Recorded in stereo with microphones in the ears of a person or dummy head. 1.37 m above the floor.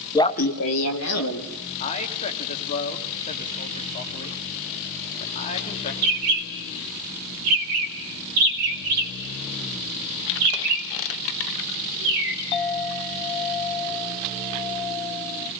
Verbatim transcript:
Yep, here I am now. I expected as well that this holds properly. I can check it.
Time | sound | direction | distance
0.1 | laughter | 15° left (ahead or behind) | 0.7 m
1.8 | a man speaking | 35° left (ahead or behind) | 2.5 m
6.0 | a bird | 85° right | 3.5 m
12.5 | a clink | 25° left (ahead or behind) | 1.5 m